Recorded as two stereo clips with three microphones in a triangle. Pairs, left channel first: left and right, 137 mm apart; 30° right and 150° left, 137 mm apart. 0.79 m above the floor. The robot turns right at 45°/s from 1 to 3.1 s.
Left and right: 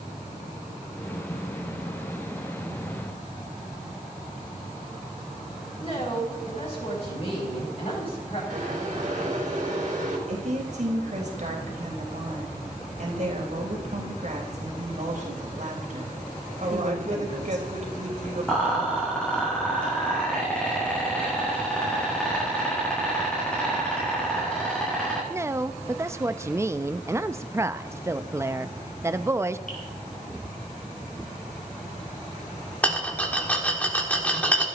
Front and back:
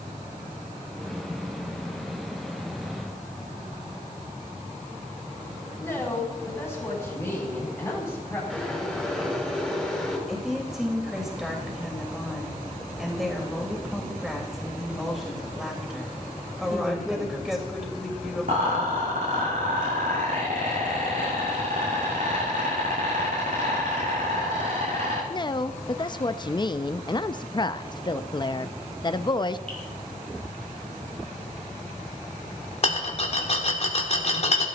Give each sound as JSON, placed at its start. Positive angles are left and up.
{"t": 5.8, "sound": "a woman speaking", "azimuth_deg": 45, "distance_m": 5.0}
{"t": 8.5, "sound": "boiling", "azimuth_deg": -120, "distance_m": 4.0}
{"t": 10.3, "sound": "a woman speaking", "azimuth_deg": -125, "distance_m": 3.5}
{"t": 16.6, "sound": "a woman speaking", "azimuth_deg": -125, "distance_m": 3.5}
{"t": 18.5, "sound": "a rattle", "azimuth_deg": 170, "distance_m": 8.0}
{"t": 25.3, "sound": "a woman speaking", "azimuth_deg": -35, "distance_m": 0.5}
{"t": 29.7, "sound": "dripping", "azimuth_deg": 110, "distance_m": 4.0}
{"t": 32.8, "sound": "a rattle", "azimuth_deg": 10, "distance_m": 2.0}